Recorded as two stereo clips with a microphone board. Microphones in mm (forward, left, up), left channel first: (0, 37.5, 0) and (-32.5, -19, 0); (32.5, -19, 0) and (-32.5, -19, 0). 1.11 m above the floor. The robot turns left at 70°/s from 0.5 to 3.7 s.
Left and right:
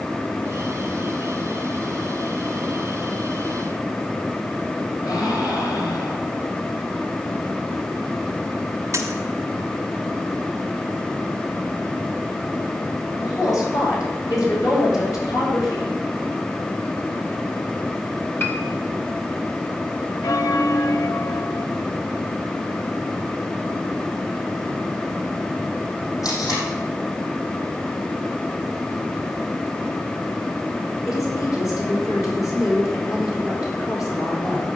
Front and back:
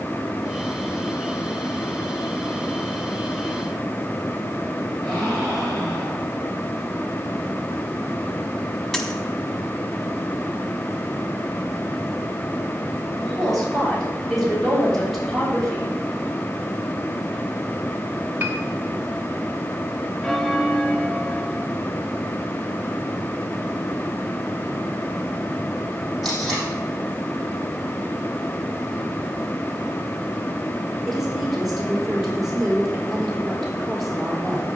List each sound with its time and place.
5.0 s a gasp: 90° left, 4.5 m
8.9 s a dropped coin: 80° right, 1.8 m
13.2 s a woman speaking: 90° left, 6.5 m
18.4 s a piano: 115° left, 2.0 m
20.2 s a bell: 85° left, 0.7 m
26.2 s tape being pulled: 95° left, 6.5 m
31.1 s a woman speaking: 95° left, 4.5 m